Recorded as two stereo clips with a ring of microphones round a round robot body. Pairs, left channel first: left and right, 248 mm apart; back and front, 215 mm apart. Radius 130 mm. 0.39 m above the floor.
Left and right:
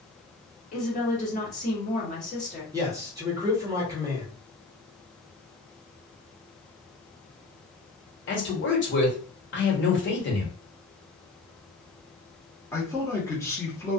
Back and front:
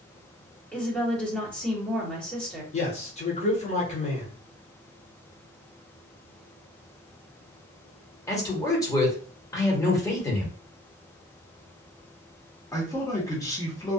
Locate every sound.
0.7 s a woman speaking: 100° left, 1.4 m
2.7 s a man speaking: 155° right, 1.1 m
8.3 s a man speaking: 110° left, 1.2 m
12.7 s a man speaking: 145° left, 1.0 m